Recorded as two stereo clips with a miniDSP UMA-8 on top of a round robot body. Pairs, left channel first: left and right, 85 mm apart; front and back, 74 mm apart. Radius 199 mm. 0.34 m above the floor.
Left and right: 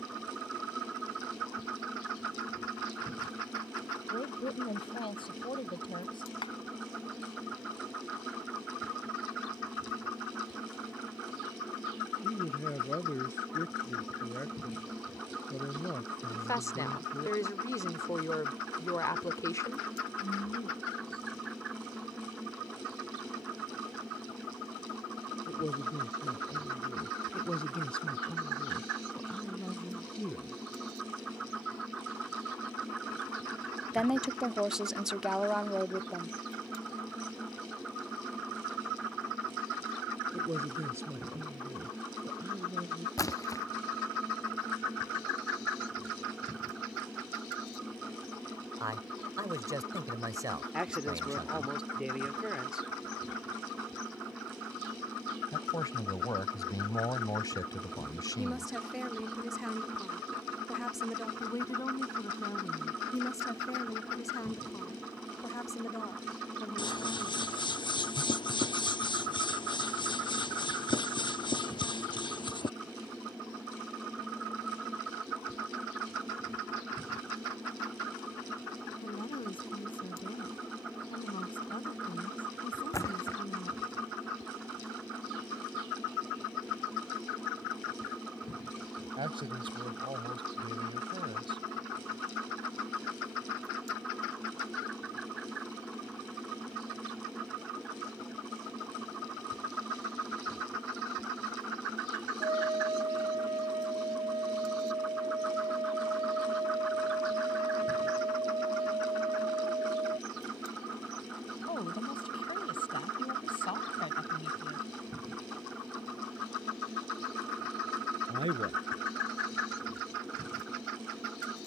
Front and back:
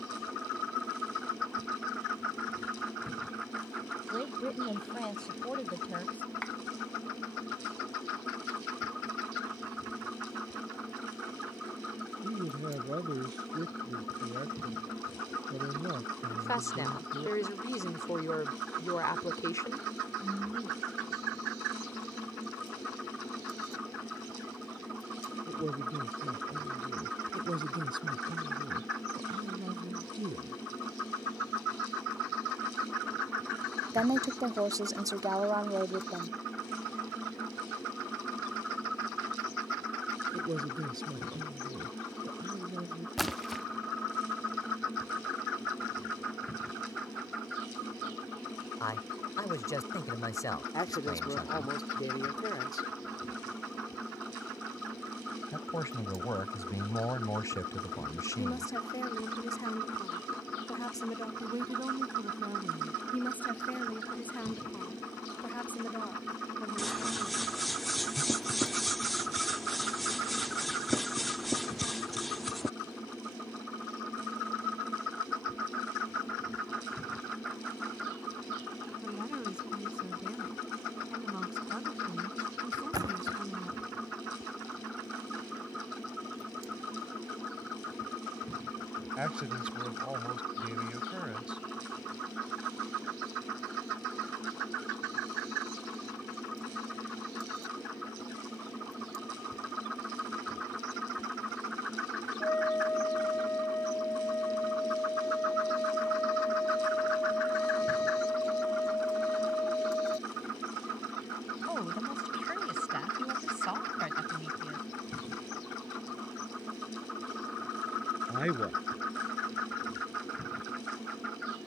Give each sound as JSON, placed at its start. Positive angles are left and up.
{"t": 4.1, "sound": "a woman speaking", "azimuth_deg": 95}
{"t": 6.4, "sound": "a clap", "azimuth_deg": 75}
{"t": 12.2, "sound": "a man speaking", "azimuth_deg": 155}
{"t": 16.3, "sound": "a woman speaking", "azimuth_deg": 40}
{"t": 20.2, "sound": "a woman speaking", "azimuth_deg": 90}
{"t": 25.5, "sound": "a man speaking", "azimuth_deg": 135}
{"t": 27.3, "sound": "a man speaking", "azimuth_deg": 170}
{"t": 33.9, "sound": "a woman speaking", "azimuth_deg": -170}
{"t": 40.3, "sound": "a man speaking", "azimuth_deg": -150}
{"t": 43.2, "sound": "a splash", "azimuth_deg": 90}
{"t": 48.8, "sound": "a man speaking", "azimuth_deg": -40}
{"t": 50.7, "sound": "a man speaking", "azimuth_deg": -10}
{"t": 55.5, "sound": "a man speaking", "azimuth_deg": 45}
{"t": 58.4, "sound": "a woman speaking", "azimuth_deg": -5}
{"t": 61.4, "sound": "a woman speaking", "azimuth_deg": 145}
{"t": 63.1, "sound": "a woman speaking", "azimuth_deg": 60}
{"t": 66.8, "sound": "scissors", "azimuth_deg": 90}
{"t": 79.0, "sound": "a woman speaking", "azimuth_deg": 100}
{"t": 82.9, "sound": "a splash", "azimuth_deg": 145}
{"t": 89.2, "sound": "a man speaking", "azimuth_deg": -105}
{"t": 102.4, "sound": "a flute", "azimuth_deg": -60}
{"t": 111.7, "sound": "a woman speaking", "azimuth_deg": 100}
{"t": 118.3, "sound": "a man speaking", "azimuth_deg": -100}